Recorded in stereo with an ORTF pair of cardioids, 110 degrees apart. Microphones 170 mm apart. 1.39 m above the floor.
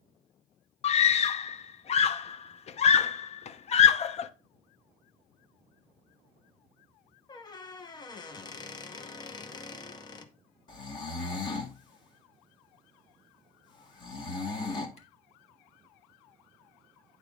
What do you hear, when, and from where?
0.8 s a scream: 40° left, 0.7 m
7.3 s a squeak: 25° left, 0.8 m
10.7 s snoring: 30° left, 1.9 m
15.0 s a camera shutter: 40° left, 1.8 m